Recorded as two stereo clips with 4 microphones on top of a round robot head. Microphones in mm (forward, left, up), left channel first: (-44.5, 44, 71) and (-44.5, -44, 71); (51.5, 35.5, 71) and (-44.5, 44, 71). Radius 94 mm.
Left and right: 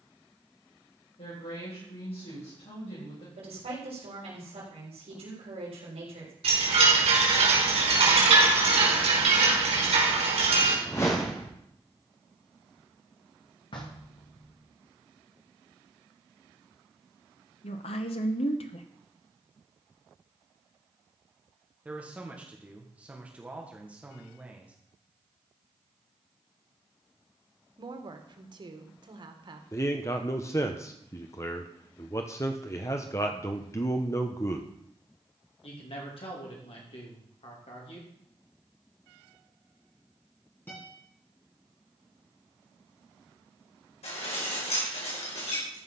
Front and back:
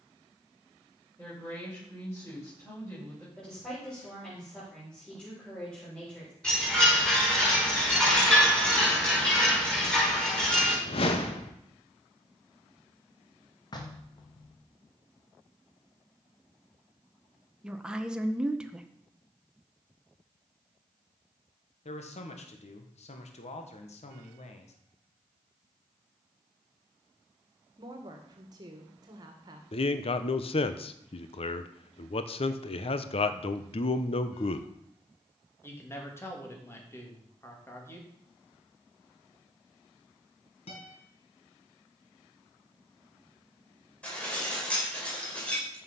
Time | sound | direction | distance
1.2 | a woman speaking | 70° left | 6.5 m
3.4 | a woman speaking | 90° right | 4.5 m
6.4 | a chime | 90° right | 5 m
10.8 | a whoosh | 20° left | 1.1 m
13.7 | knocking | 40° left | 2.0 m
17.6 | a woman speaking | 95° left | 0.8 m
21.9 | a man speaking | 10° right | 1.8 m
27.8 | a woman speaking | 130° right | 1.7 m
29.7 | a man speaking | 20° left | 0.8 m
35.6 | a man speaking | 60° left | 3.5 m
40.7 | a guitar | 15° left | 3 m
44.0 | dishes clattering | 75° left | 5 m